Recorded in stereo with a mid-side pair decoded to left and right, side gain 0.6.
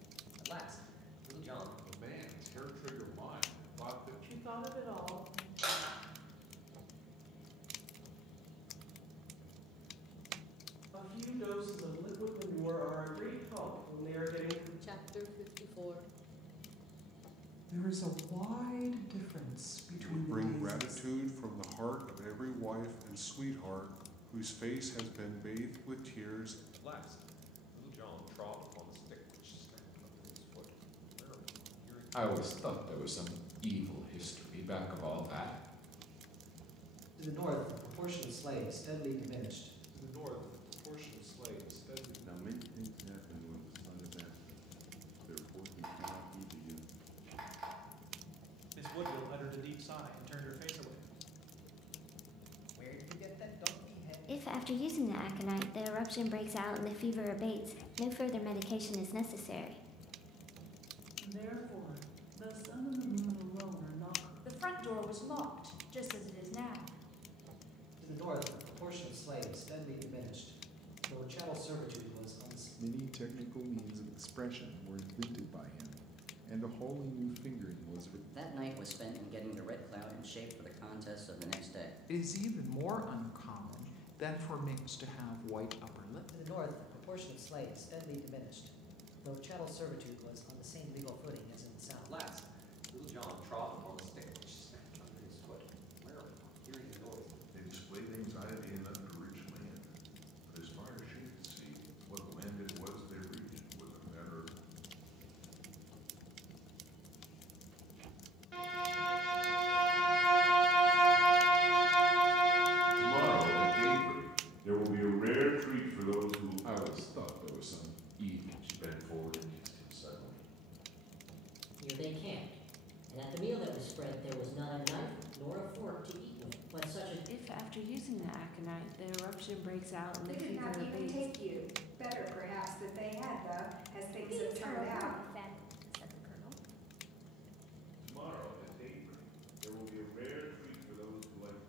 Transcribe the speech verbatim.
At last, little John. The man's hair-trigger mind thought that she thought of it all. A few doses of liquid manure are a great help when they are getting... Chapter fifty-four. There is a wide difference between the bring gratitude from the heart of every wife and sweetheart whose face has been bathed with tears. At last, little John trod upon a stick which snapped under his foot. I always thought there was some evil history back of all that. To the north, the proportion of slaves steadily diminished. To the north, the proportion of slaves steadily diminished. Now many things happen when the sun is absent. Therefore, he cannot be to you. Miss Woodville uttered a deep sigh and turned her face away. Where did you get that donkey head? If after using the aconite, the eruption breaks out and the fever abates, no further medication is necessary. Therefore, the sun and the moon alone are not. The front door was locked, just as it is now. To the north, the proportion of slaves steadily diminished, though chattel servitude was unseen. Many technical means of expression were invented by him, and a wholly new fingering was written. That night was spent in getting the Red Cloud in shape for the contest of the next day. It is even more uncommon than for minks to have white upper lip. To the north, the proportion of slaves steadily diminished, though chattel servitude was on the same legal footing as in the south. Last, little John trod upon the stick which snapped under his foot. Whereupon, hearing the noise, they displayed anxiety in under rich land. But as far as she could see, what land it was they reached was a matter of... Tomorrow at daybreak, there will be a rare treat for those who... I always thought there was some evil. She bent forward and kissed him suddenly. Here they camped, and at the meal that was spread, there was not a knife nor a fork to eat with, but such a... If after using the aconite, the eruption breaks out and the fever abates... They did not even take you. Better, perhaps, that they had, though, as things have turned out. Said the Colonel. Tomorrow at daybreak, there will be a rare treat for those who like...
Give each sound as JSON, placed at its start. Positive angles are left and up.
{"t": 0.4, "sound": "a man speaking", "azimuth_deg": 0, "distance_m": 1.4}
{"t": 1.8, "sound": "a man speaking", "azimuth_deg": -55, "distance_m": 1.0}
{"t": 4.2, "sound": "a woman speaking", "azimuth_deg": -50, "distance_m": 1.1}
{"t": 5.6, "sound": "crushing", "azimuth_deg": -45, "distance_m": 1.8}
{"t": 10.9, "sound": "a woman speaking", "azimuth_deg": -15, "distance_m": 1.8}
{"t": 14.8, "sound": "a woman speaking", "azimuth_deg": 25, "distance_m": 0.7}
{"t": 17.7, "sound": "a woman speaking", "azimuth_deg": 5, "distance_m": 1.2}
{"t": 20.0, "sound": "a man speaking", "azimuth_deg": -10, "distance_m": 0.7}
{"t": 26.7, "sound": "a man speaking", "azimuth_deg": 55, "distance_m": 0.7}
{"t": 32.1, "sound": "a man speaking", "azimuth_deg": 10, "distance_m": 1.1}
{"t": 37.2, "sound": "a man speaking", "azimuth_deg": -30, "distance_m": 1.8}
{"t": 39.9, "sound": "a man speaking", "azimuth_deg": -15, "distance_m": 1.4}
{"t": 42.2, "sound": "a man speaking", "azimuth_deg": -35, "distance_m": 0.6}
{"t": 45.8, "sound": "an alarm clock", "azimuth_deg": -45, "distance_m": 1.9}
{"t": 48.8, "sound": "a man speaking", "azimuth_deg": -65, "distance_m": 0.7}
{"t": 52.8, "sound": "a man speaking", "azimuth_deg": 70, "distance_m": 0.8}
{"t": 54.3, "sound": "a woman speaking", "azimuth_deg": 25, "distance_m": 0.5}
{"t": 61.2, "sound": "a woman speaking", "azimuth_deg": -30, "distance_m": 1.4}
{"t": 64.5, "sound": "a woman speaking", "azimuth_deg": 25, "distance_m": 0.9}
{"t": 68.0, "sound": "a man speaking", "azimuth_deg": -35, "distance_m": 1.7}
{"t": 72.8, "sound": "a man speaking", "azimuth_deg": -25, "distance_m": 0.6}
{"t": 78.3, "sound": "a man speaking", "azimuth_deg": -20, "distance_m": 0.8}
{"t": 82.1, "sound": "a woman speaking", "azimuth_deg": 50, "distance_m": 0.6}
{"t": 86.3, "sound": "a man speaking", "azimuth_deg": 65, "distance_m": 0.7}
{"t": 92.0, "sound": "a man speaking", "azimuth_deg": -25, "distance_m": 1.4}
{"t": 97.5, "sound": "a man speaking", "azimuth_deg": -5, "distance_m": 1.5}
{"t": 108.5, "sound": "a violin", "azimuth_deg": -40, "distance_m": 1.1}
{"t": 113.0, "sound": "a man speaking", "azimuth_deg": -50, "distance_m": 1.7}
{"t": 116.6, "sound": "a man speaking", "azimuth_deg": -40, "distance_m": 0.8}
{"t": 118.6, "sound": "a man speaking", "azimuth_deg": -10, "distance_m": 1.5}
{"t": 121.8, "sound": "a man speaking", "azimuth_deg": -5, "distance_m": 1.2}
{"t": 127.3, "sound": "a woman speaking", "azimuth_deg": 50, "distance_m": 0.6}
{"t": 130.3, "sound": "a woman speaking", "azimuth_deg": -30, "distance_m": 1.5}
{"t": 134.2, "sound": "a woman speaking", "azimuth_deg": -10, "distance_m": 0.9}
{"t": 138.0, "sound": "a man speaking", "azimuth_deg": -45, "distance_m": 1.2}